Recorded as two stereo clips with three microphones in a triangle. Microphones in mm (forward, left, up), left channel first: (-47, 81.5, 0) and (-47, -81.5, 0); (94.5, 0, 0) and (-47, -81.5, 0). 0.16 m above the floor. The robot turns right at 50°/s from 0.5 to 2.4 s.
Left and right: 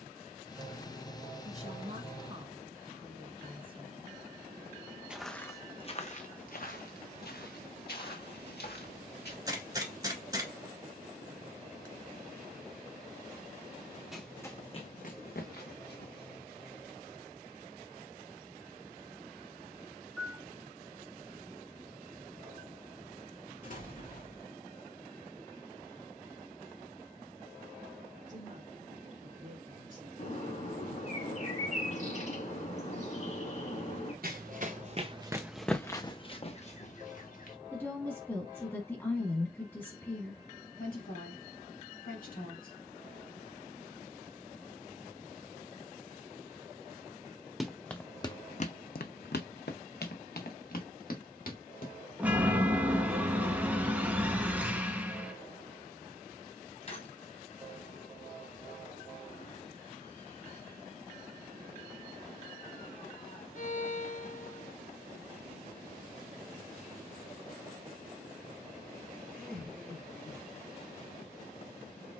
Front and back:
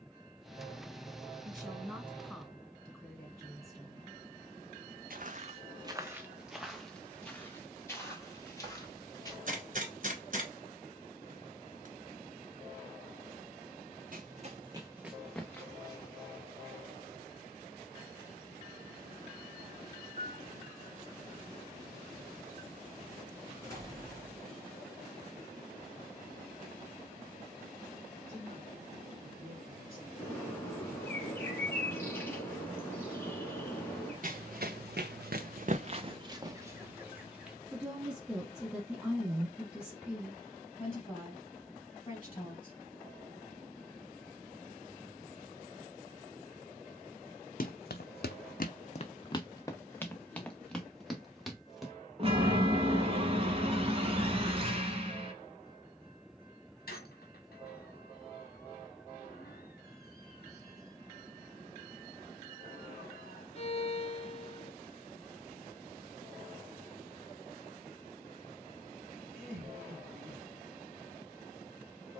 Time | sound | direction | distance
1.4 | a woman speaking | 105° right | 2.0 m
5.1 | footsteps | 175° right | 0.6 m
9.5 | a gunshot | 150° right | 1.6 m
14.1 | running footsteps | 175° right | 0.9 m
20.2 | a piano | straight behind | 0.9 m
23.6 | an explosion | 95° left | 2.5 m
28.2 | a woman speaking | 115° right | 2 m
30.2 | a bird | 100° left | 1.7 m
34.2 | running footsteps | 115° right | 1.0 m
37.7 | a woman speaking | 140° left | 1.5 m
40.8 | a woman speaking | 80° left | 3 m
47.6 | running footsteps | straight ahead | 0.7 m
52.2 | a chime | 165° right | 0.9 m
56.9 | a squeak | 45° left | 1.2 m
63.5 | a violin | 70° left | 0.5 m
69.3 | laughter | 160° left | 1.4 m